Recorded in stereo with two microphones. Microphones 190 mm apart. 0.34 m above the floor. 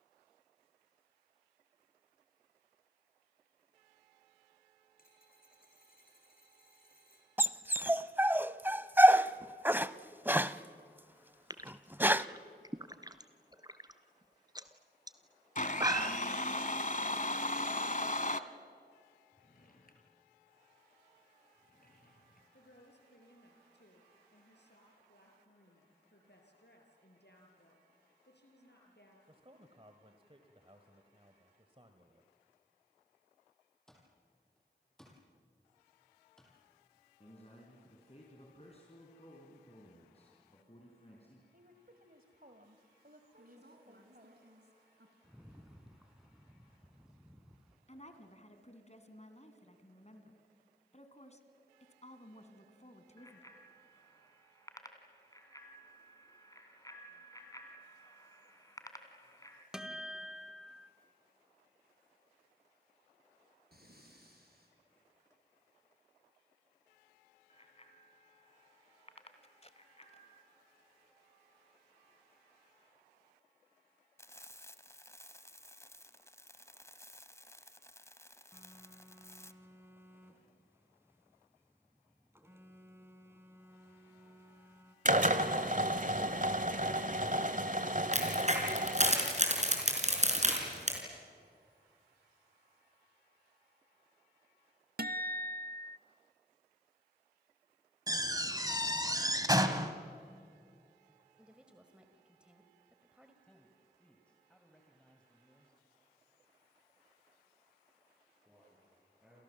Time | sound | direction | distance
5.0 | a dropped coin | 55° left (ahead or behind) | 5.5 m
7.4 | a dog barking | 10° right (ahead or behind) | 0.6 m
11.5 | a gasp | 20° right (ahead or behind) | 1.2 m
15.6 | a blender | 45° left (ahead or behind) | 1.1 m
19.3 | a drawer | 55° left (ahead or behind) | 4 m
22.5 | a woman speaking | 75° left (ahead or behind) | 6 m
29.3 | a man speaking | 30° right (ahead or behind) | 1.7 m
33.9 | an alarm clock | 5° left (ahead or behind) | 5.5 m
37.2 | a man speaking | 35° left (ahead or behind) | 4 m
41.5 | a woman speaking | 55° right (ahead or behind) | 1.8 m
43.4 | a woman speaking | 75° right (ahead or behind) | 3 m
45.2 | a rattle | 5° right (ahead or behind) | 3 m
47.9 | a woman speaking | 40° left (ahead or behind) | 2.5 m
53.2 | a bicycle bell | 20° left (ahead or behind) | 2.5 m
59.7 | a guitar | 5° right (ahead or behind) | 1.7 m
63.7 | breathing | 60° right (ahead or behind) | 6 m
67.5 | a bicycle bell | 35° left (ahead or behind) | 2 m
69.4 | tape being pulled | 35° left (ahead or behind) | 1.5 m
74.2 | frying | 15° left (ahead or behind) | 0.9 m
78.5 | a phone buzzing | 15° right (ahead or behind) | 3 m
85.0 | a drill | 45° right (ahead or behind) | 1.5 m
88.1 | a crack | 40° right (ahead or behind) | 5 m
95.0 | a guitar | 60° right (ahead or behind) | 0.6 m
98.1 | a door slam | 20° right (ahead or behind) | 1.6 m
101.4 | a woman speaking | 5° right (ahead or behind) | 2.0 m
103.4 | a man speaking | 5° left (ahead or behind) | 2.5 m
108.5 | a man speaking | 5° right (ahead or behind) | 9.5 m